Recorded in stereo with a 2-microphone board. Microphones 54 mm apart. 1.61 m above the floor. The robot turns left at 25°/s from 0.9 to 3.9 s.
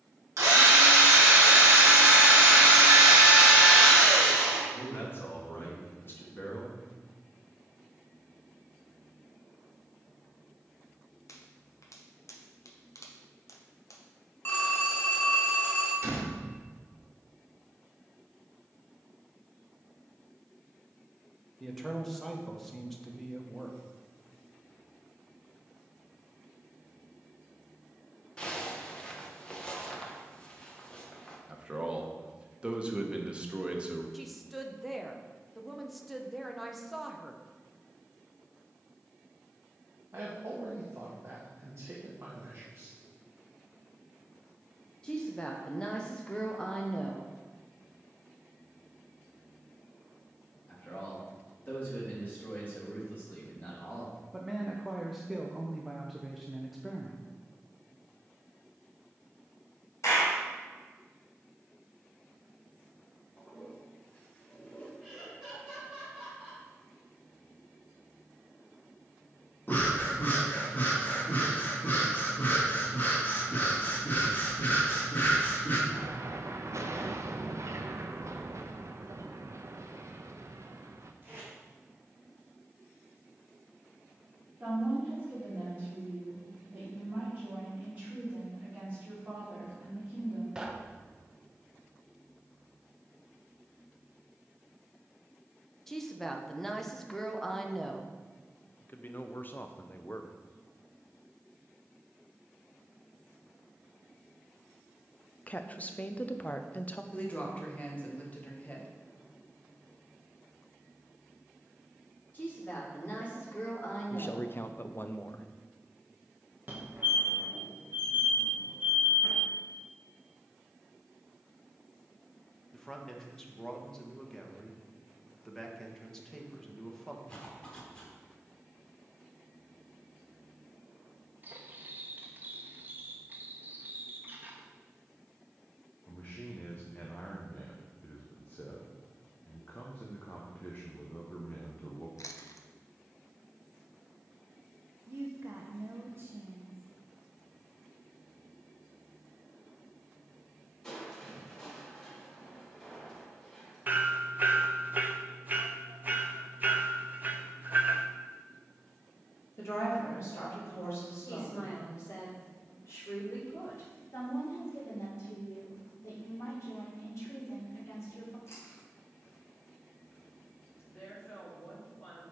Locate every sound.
0.4 s a drill: 95° right, 3 m; by 4.6 s 170° right, 3 m
4.7 s a man speaking: 45° left (ahead or behind), 1.9 m
11.3 s a pop: 75° left (ahead or behind), 0.9 m
14.4 s a phone ringing: 40° left (ahead or behind), 1.4 m
16.0 s a door slam: 55° right (ahead or behind), 1.9 m
21.6 s a man speaking: 5° left (ahead or behind), 1.2 m
28.4 s a zipper: 15° left (ahead or behind), 1.1 m
31.5 s a man speaking: 20° right (ahead or behind), 1.0 m
34.1 s a woman speaking: 5° right (ahead or behind), 0.8 m
40.1 s a man speaking: 55° right (ahead or behind), 1.3 m
45.0 s a woman speaking: 20° left (ahead or behind), 0.7 m
50.7 s a man speaking: 35° left (ahead or behind), 3 m
54.3 s a man speaking: 5° right (ahead or behind), 0.7 m
60.0 s a clap: 75° left (ahead or behind), 3 m
63.4 s a toilet flushing: 25° left (ahead or behind), 1.8 m
65.0 s laughter: 10° right (ahead or behind), 3 m
69.7 s breathing: 35° left (ahead or behind), 1.7 m
75.9 s an explosion: 60° right (ahead or behind), 0.6 m
81.2 s tape being pulled: 40° right (ahead or behind), 3 m
84.6 s a woman speaking: 30° right (ahead or behind), 3.5 m
90.5 s knocking: 15° right (ahead or behind), 0.7 m
95.9 s a woman speaking: 5° left (ahead or behind), 0.8 m
98.8 s a man speaking: 40° left (ahead or behind), 0.7 m
105.5 s a woman speaking: 25° left (ahead or behind), 0.6 m
107.1 s a woman speaking: 25° left (ahead or behind), 1.3 m
112.3 s a woman speaking: 40° left (ahead or behind), 2.5 m
114.1 s a man speaking: 45° left (ahead or behind), 0.6 m
116.7 s a fire alarm: 35° right (ahead or behind), 1.5 m
122.7 s a man speaking: 10° left (ahead or behind), 1.1 m
127.3 s a zipper: 15° left (ahead or behind), 1.7 m
131.4 s cutlery clinking: 40° right (ahead or behind), 1.0 m
136.1 s a man speaking: 30° left (ahead or behind), 0.9 m
142.2 s chewing: 80° left, 0.6 m
145.1 s a woman speaking: 50° right (ahead or behind), 0.8 m
150.8 s crushing: 20° left (ahead or behind), 3 m
153.9 s hammering: 35° right (ahead or behind), 0.6 m
159.6 s a woman speaking: 65° left (ahead or behind), 3.5 m
161.3 s a woman speaking: 70° left (ahead or behind), 3.5 m
164.1 s a woman speaking: 65° left (ahead or behind), 3.5 m
168.5 s chewing: 55° left (ahead or behind), 3 m
170.9 s a woman speaking: 40° left (ahead or behind), 2.5 m